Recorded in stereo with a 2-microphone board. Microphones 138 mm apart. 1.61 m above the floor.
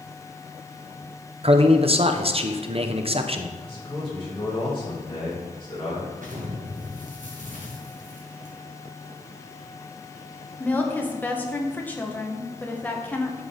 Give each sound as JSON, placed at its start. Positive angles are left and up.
{"t": 1.4, "sound": "a man speaking", "side_deg": -45, "distance_m": 0.6}
{"t": 3.6, "sound": "a man speaking", "side_deg": 35, "distance_m": 2.5}
{"t": 6.2, "sound": "an explosion", "side_deg": -65, "distance_m": 1.5}
{"t": 10.6, "sound": "a woman speaking", "side_deg": 10, "distance_m": 1.1}